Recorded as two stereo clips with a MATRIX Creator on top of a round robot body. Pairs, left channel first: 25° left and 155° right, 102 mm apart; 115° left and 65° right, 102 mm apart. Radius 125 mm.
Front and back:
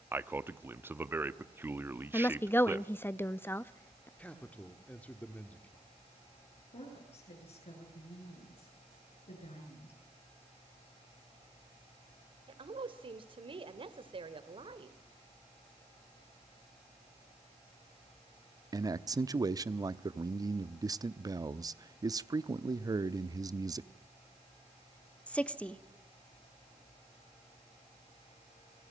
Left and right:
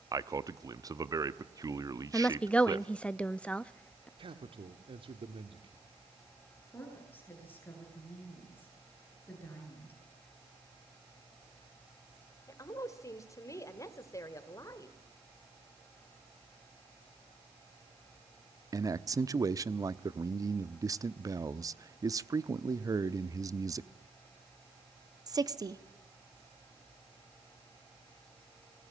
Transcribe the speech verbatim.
I caught a glimpse of a very peculiarly shaped I must be going, cliff. He said to himself. Capital, answered the mendicant. First, to discover meanings, the diamond. It almost seems to me a necessary of life. An accentuation like the ringing of distant bells is frequently heard in his music. sixty.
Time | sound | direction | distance
0.1 | a man speaking | 100° right | 1.1 m
2.1 | a woman speaking | 50° left | 0.6 m
4.2 | a man speaking | 50° right | 1.7 m
6.7 | a woman speaking | 40° left | 8.5 m
12.5 | a woman speaking | 170° left | 2 m
18.7 | a man speaking | 115° right | 0.9 m
25.3 | a woman speaking | 50° right | 1.3 m